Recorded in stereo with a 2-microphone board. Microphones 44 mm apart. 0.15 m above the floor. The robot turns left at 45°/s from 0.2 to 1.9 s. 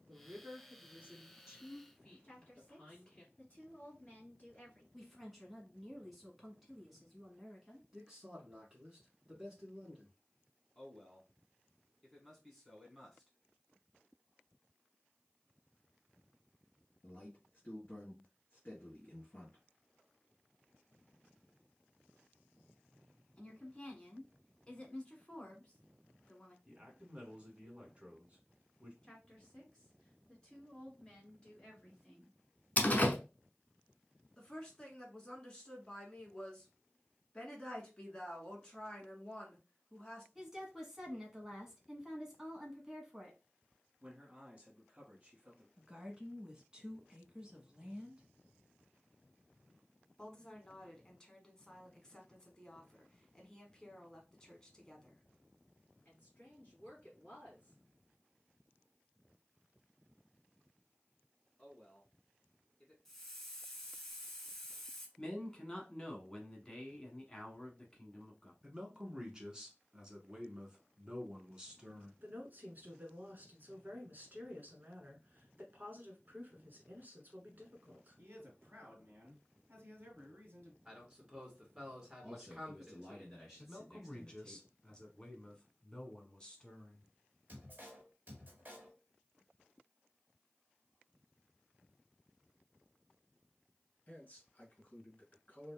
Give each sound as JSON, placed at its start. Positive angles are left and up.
{"t": 0.1, "sound": "a woman speaking", "azimuth_deg": -120, "distance_m": 2.5}
{"t": 2.2, "sound": "a woman speaking", "side_deg": 35, "distance_m": 3.0}
{"t": 4.9, "sound": "a woman speaking", "side_deg": 0, "distance_m": 1.3}
{"t": 7.9, "sound": "a man speaking", "side_deg": -15, "distance_m": 1.5}
{"t": 10.8, "sound": "a man speaking", "side_deg": -5, "distance_m": 1.5}
{"t": 17.0, "sound": "a man speaking", "side_deg": 40, "distance_m": 3.0}
{"t": 23.4, "sound": "a woman speaking", "side_deg": 25, "distance_m": 1.3}
{"t": 26.6, "sound": "a man speaking", "side_deg": -25, "distance_m": 1.7}
{"t": 29.0, "sound": "a woman speaking", "side_deg": 20, "distance_m": 2.0}
{"t": 32.8, "sound": "a door slam", "side_deg": 35, "distance_m": 0.8}
{"t": 34.4, "sound": "a woman speaking", "side_deg": 15, "distance_m": 1.5}
{"t": 40.4, "sound": "a woman speaking", "side_deg": -10, "distance_m": 1.3}
{"t": 44.0, "sound": "a man speaking", "side_deg": -30, "distance_m": 1.5}
{"t": 45.8, "sound": "a woman speaking", "side_deg": -20, "distance_m": 1.1}
{"t": 50.2, "sound": "a woman speaking", "side_deg": 15, "distance_m": 1.1}
{"t": 56.0, "sound": "a woman speaking", "side_deg": 35, "distance_m": 3.5}
{"t": 61.6, "sound": "a man speaking", "side_deg": 15, "distance_m": 1.6}
{"t": 63.0, "sound": "a hiss", "side_deg": 10, "distance_m": 0.9}
{"t": 65.2, "sound": "a man speaking", "side_deg": 20, "distance_m": 1.1}
{"t": 68.6, "sound": "a man speaking", "side_deg": -15, "distance_m": 1.3}
{"t": 72.2, "sound": "a woman speaking", "side_deg": -45, "distance_m": 1.4}
{"t": 78.2, "sound": "a man speaking", "side_deg": -45, "distance_m": 2.0}
{"t": 80.8, "sound": "a man speaking", "side_deg": -20, "distance_m": 1.8}
{"t": 82.2, "sound": "a man speaking", "side_deg": 0, "distance_m": 2.5}
{"t": 83.6, "sound": "a man speaking", "side_deg": 20, "distance_m": 1.1}
{"t": 87.5, "sound": "a man speaking", "side_deg": -40, "distance_m": 2.0}
{"t": 94.1, "sound": "a man speaking", "side_deg": 35, "distance_m": 2.0}